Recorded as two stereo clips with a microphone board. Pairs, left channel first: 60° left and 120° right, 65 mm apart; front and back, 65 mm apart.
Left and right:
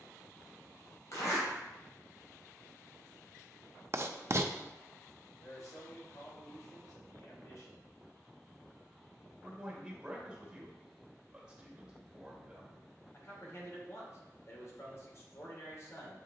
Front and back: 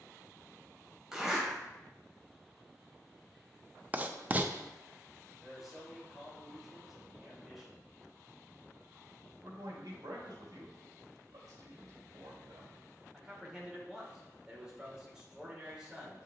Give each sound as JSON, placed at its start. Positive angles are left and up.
{"t": 1.1, "sound": "a zipper", "azimuth_deg": 100, "distance_m": 2.0}
{"t": 3.9, "sound": "writing", "azimuth_deg": -125, "distance_m": 0.5}
{"t": 5.4, "sound": "a man speaking", "azimuth_deg": 90, "distance_m": 3.0}
{"t": 9.4, "sound": "a man speaking", "azimuth_deg": 165, "distance_m": 2.5}
{"t": 13.1, "sound": "a man speaking", "azimuth_deg": 100, "distance_m": 2.0}